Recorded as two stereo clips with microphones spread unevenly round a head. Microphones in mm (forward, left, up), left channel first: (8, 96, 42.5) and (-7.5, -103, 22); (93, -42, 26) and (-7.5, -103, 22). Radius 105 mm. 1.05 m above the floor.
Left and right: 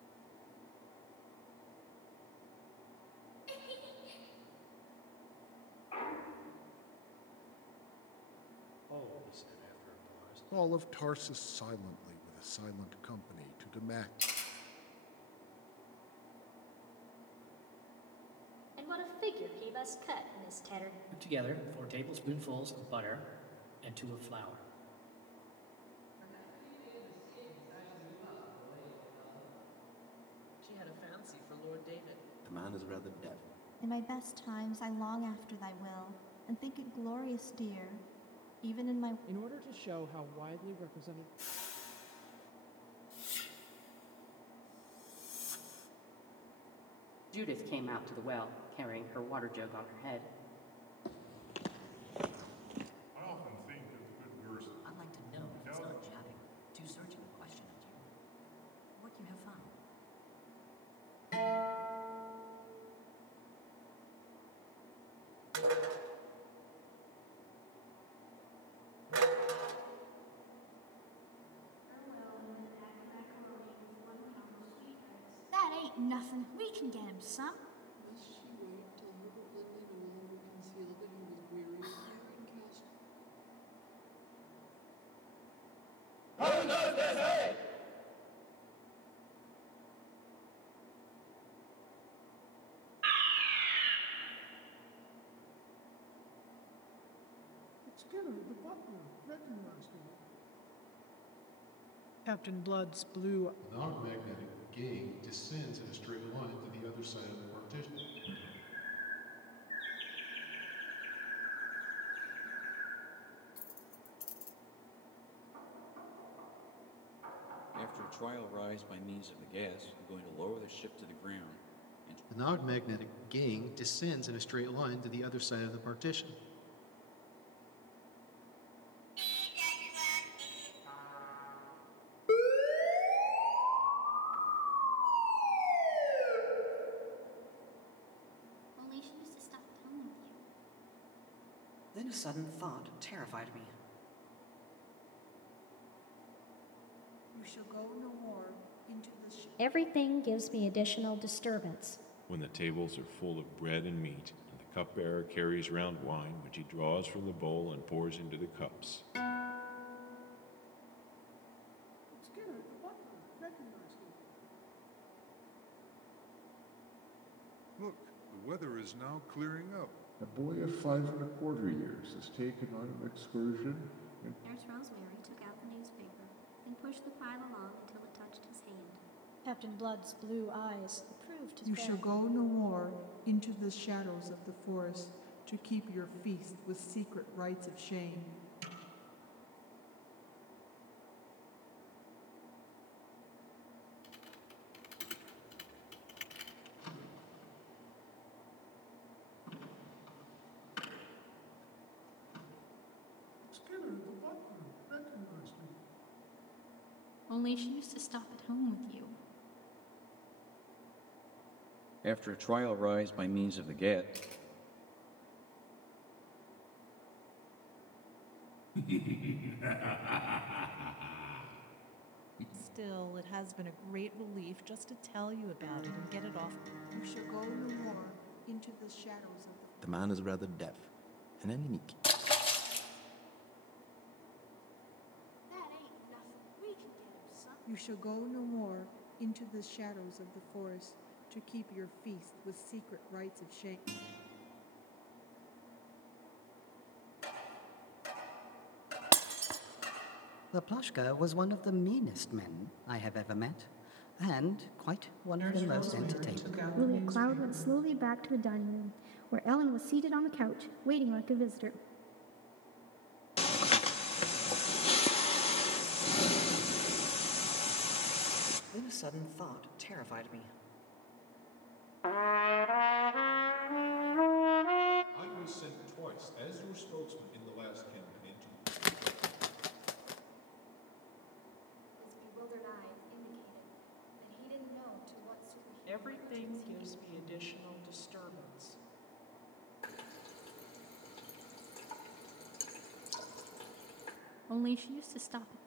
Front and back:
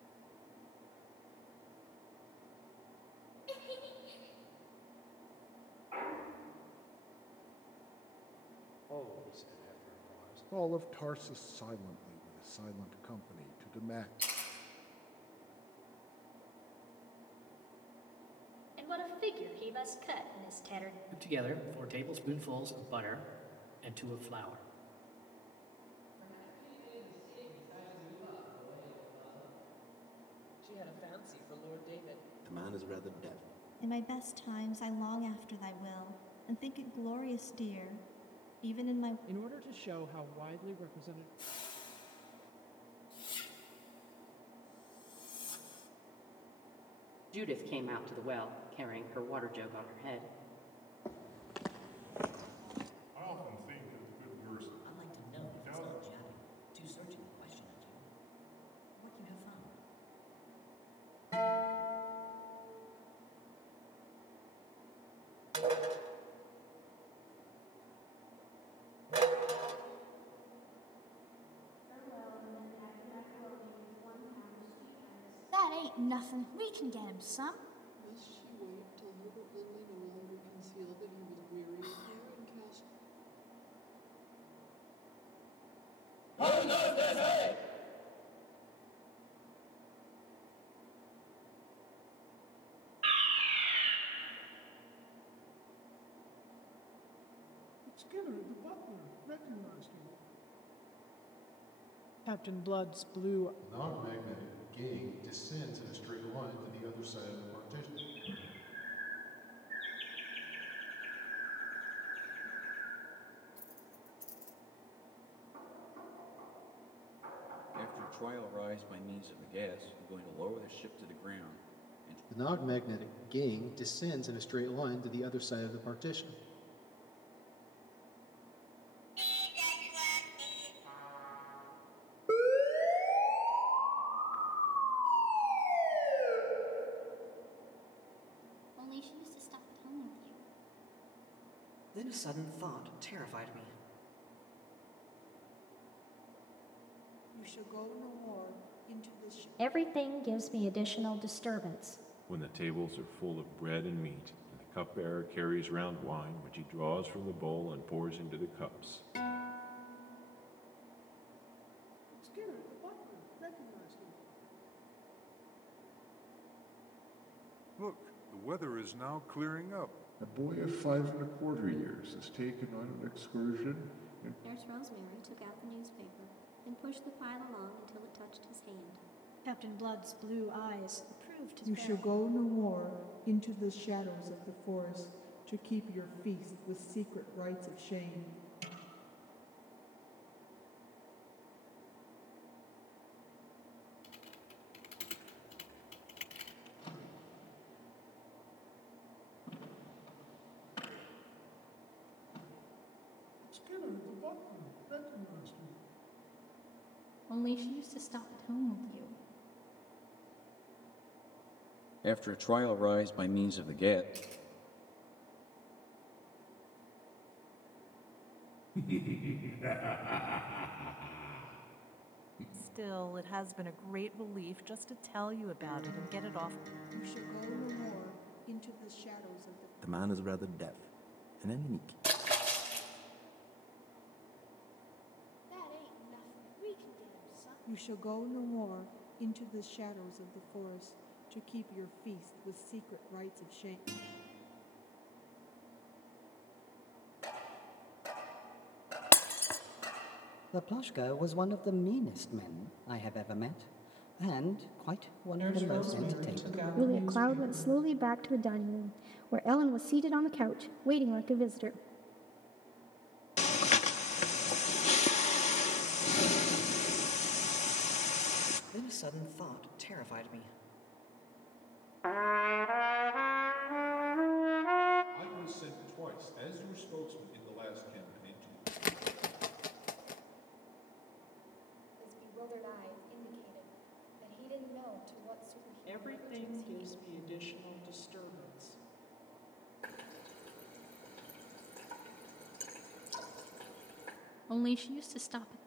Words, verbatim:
Oh, he said after a pause. Paul of Tarsus silently with a silent company to Damascus. And what a figure he must cut in his tattered... Put together four tablespoonfuls of butter and two of flour. She had a fancy for Lord David. The man is rather deaf. In my best times I long after thy will, and think it glorious dear. Even in my... In order to show how widely represented... Judith came out to the well, carrying her water jug on her head. I often think that the good verse... I'd like to know if it's not chatting. Too searching a question, Jim. What you have found? Nothing. We can get him some. Must she wait till Herbert Linley no longer concealed that he was weary of her and cast... Who knows this way? It's Skinner, the butler, recognized him. Captain Blood's blue... Non-magnetic gang descends in a straight line to the other side of the partition. After a trial rise by means of the gas, we're going to lower the ship to the ground. The non-magnetic gang descends in a straight line to the other side of the partition. Then a sudden thought terrified me. We shall go no more into the ship. Everything gives me additional disturbance. When the tables are full of bread and meat, and the cupbearer carries round wine, which he draws from the bowl and pours into the cups. Skinner, the butler, recognized him. Look, the weather is now clearing up. A boy of five and a quarter years is taken on an excursion. And Nurse Rosemary took out the newspaper and pushed the pile along until it touched his hand. Captain Blood's blue eyes approved his You shall go no more into the shadows of the forest to keep your feast with secret rites of shame. Only she used to stop at home with you. After a trial rise by means of the gas. Still, it has been a great relief just to tell you about it and get it off. You shall go no more into the shadows of the... The man is rather deaf and anemic. You shall go no more into the shadows of the forest to keep your feast with secret rites of shame. The Plushka was one of the meanest men I have ever met, and quite one of the most entertaining. Julia Cloud went slowly back to the dining room, where Ellen was seated on the couch, waiting like a visitor. Then a sudden thought terrified me. I was sent twice as your spokesman in the last campaign to... His bewildered eyes indicated that he didn't know to what superhuman... Everything gives me additional disturbance. Only she used to stop it.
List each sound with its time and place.
3.5 s a giggle: 130° left, 8 m
5.9 s a clunk: 150° left, 2.5 m
8.9 s a man speaking: 110° left, 3 m
10.5 s a man speaking: 115° left, 0.5 m
14.2 s a camera shutter: 145° left, 4.5 m
18.8 s a woman speaking: 170° right, 3 m
21.1 s a man speaking: 155° right, 2.5 m
26.2 s a man speaking: 140° right, 8.5 m
30.6 s a woman speaking: 115° left, 3.5 m
32.5 s a man speaking: 170° left, 2 m
33.8 s a woman speaking: 15° left, 1.6 m
39.3 s a woman speaking: 150° right, 0.7 m
41.4 s a whoosh: 80° left, 1.5 m
47.3 s a woman speaking: 160° left, 2.5 m
51.0 s footsteps: 105° left, 1.7 m; by 52.9 s 125° right, 1.3 m
53.1 s a man speaking: 145° right, 5.5 m
54.8 s a man speaking: 75° left, 3.5 m
61.3 s a guitar: 135° left, 7 m
65.5 s dishes clattering: 120° right, 3 m
71.9 s a woman speaking: 115° left, 6.5 m
75.5 s a woman speaking: 100° right, 1.7 m
78.0 s a woman speaking: 130° right, 3 m
81.8 s whispering: 40° left, 2.5 m
86.4 s a shout: 5° left, 1.3 m
93.0 s a fire alarm: 135° right, 7.5 m
97.9 s a man speaking: 165° right, 2.0 m
102.3 s a woman speaking: 65° left, 0.6 m
103.6 s a man speaking: 135° left, 6.5 m
108.0 s a bird: 155° left, 9.5 m
113.6 s keys jangling: 110° left, 1.6 m
115.5 s knocking: 155° right, 5 m
117.8 s a man speaking: 150° left, 1.4 m
122.3 s a man speaking: 90° left, 1.1 m
129.2 s singing: 125° right, 1.9 m
130.8 s a trumpet: 160° left, 5 m
132.3 s a siren: 135° left, 3.5 m; by 136.4 s 145° left, 7 m
138.8 s a woman speaking: 120° right, 3 m
141.9 s a man speaking: straight behind, 2.5 m
147.3 s a woman speaking: 50° left, 2.5 m
149.6 s a woman speaking: 125° left, 0.7 m
152.3 s a man speaking: 135° left, 0.9 m
159.2 s a guitar: 40° left, 1.5 m
162.1 s a man speaking: 170° left, 3 m
167.8 s a man speaking: 80° right, 0.8 m
170.2 s a man speaking: 160° right, 1.3 m
174.4 s a woman speaking: 105° right, 2.5 m
179.4 s a woman speaking: 160° right, 1.3 m
181.7 s a woman speaking: 80° left, 1.3 m
188.6 s a snare drum: 130° right, 3.5 m
194.0 s typing on a keyboard: 35° left, 1.7 m
196.7 s a drawer: 110° left, 4.5 m
203.4 s a man speaking: 120° right, 3 m
207.3 s a woman speaking: 110° left, 1.5 m
212.0 s a man speaking: 15° right, 0.6 m
214.1 s a camera shutter: 175° left, 1.7 m
218.8 s laughter: 110° left, 1.7 m
222.5 s a woman speaking: 80° right, 0.6 m
225.6 s a guitar: 150° right, 8 m
226.9 s a woman speaking: 60° left, 1.7 m
229.8 s a man speaking: 160° right, 0.6 m
232.0 s a splash: 150° left, 1.7 m
235.5 s a woman speaking: 90° left, 2 m
237.7 s a woman speaking: 50° left, 0.8 m
243.9 s a guitar: 150° right, 5.5 m
247.2 s tapping: 130° left, 9.5 m
249.1 s breaking glass: 15° right, 1.0 m
250.5 s a man speaking: 70° left, 0.7 m
255.4 s a woman speaking: 135° right, 6 m
256.8 s a woman speaking: 100° right, 0.6 m
263.4 s breathing: 20° left, 0.9 m
268.7 s a man speaking: 30° left, 1.6 m
272.0 s a trumpet: 115° left, 0.6 m
275.1 s a man speaking: 145° left, 4 m
278.7 s a bird: 55° left, 0.8 m
282.0 s a woman speaking: 130° right, 3.5 m
285.9 s a woman speaking: 70° left, 3 m
289.8 s a running tap: 150° left, 2.5 m
294.5 s a woman speaking: 60° right, 0.5 m